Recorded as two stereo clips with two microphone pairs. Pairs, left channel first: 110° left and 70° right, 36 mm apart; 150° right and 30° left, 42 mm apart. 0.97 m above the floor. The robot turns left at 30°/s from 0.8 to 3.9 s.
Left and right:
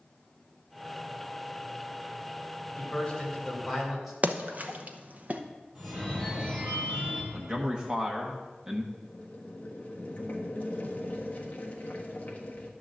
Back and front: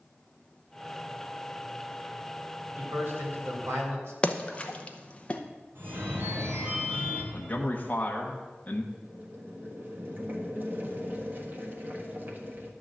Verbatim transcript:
He burst into the violence. Montgomery fired and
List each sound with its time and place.
2.8 s a man speaking: 45° left, 3 m; by 4.1 s 10° left, 3 m
4.2 s a splash: 95° right, 0.8 m
5.8 s a phone ringing: straight ahead, 2.5 m
7.3 s a man speaking: 130° right, 1.1 m
8.9 s boiling: 60° left, 1.3 m